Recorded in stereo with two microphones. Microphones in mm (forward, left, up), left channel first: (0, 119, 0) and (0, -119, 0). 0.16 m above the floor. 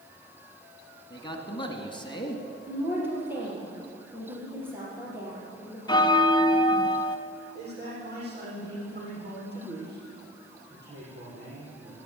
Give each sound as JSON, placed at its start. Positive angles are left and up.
{"t": 1.1, "sound": "a man speaking", "side_deg": 20, "distance_m": 1.8}
{"t": 2.7, "sound": "a woman speaking", "side_deg": -10, "distance_m": 5.0}
{"t": 5.9, "sound": "a bell", "side_deg": 20, "distance_m": 0.7}
{"t": 7.5, "sound": "a man speaking", "side_deg": -45, "distance_m": 6.0}